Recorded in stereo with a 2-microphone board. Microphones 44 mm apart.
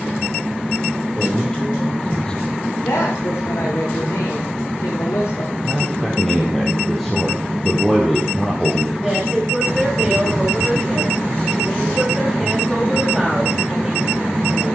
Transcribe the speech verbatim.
That's what's what I read your name in the list. Not expecting anything of this sort. The boy was not holding it. Then they put their veils over their head, and they put their hands over their mouths, and they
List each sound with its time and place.
1.1 s a man speaking: 20° left (ahead or behind), 3.5 m
2.9 s a woman speaking: 75° left (ahead or behind), 7 m
5.6 s a man speaking: 5° left (ahead or behind), 3 m
9.0 s a woman speaking: centre (ahead or behind), 6.5 m